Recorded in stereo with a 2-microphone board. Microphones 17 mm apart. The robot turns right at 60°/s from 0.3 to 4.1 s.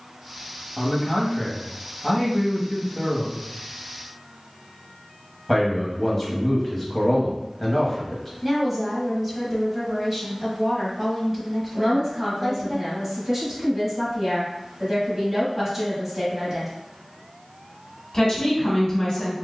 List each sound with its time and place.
0.8 s a man speaking: 5° left (ahead or behind), 1.0 m
5.5 s a man speaking: 10° left (ahead or behind), 0.9 m
8.4 s a woman speaking: 10° right (ahead or behind), 1.1 m
11.8 s a woman speaking: 30° right (ahead or behind), 1.7 m
18.1 s a woman speaking: 40° left (ahead or behind), 1.8 m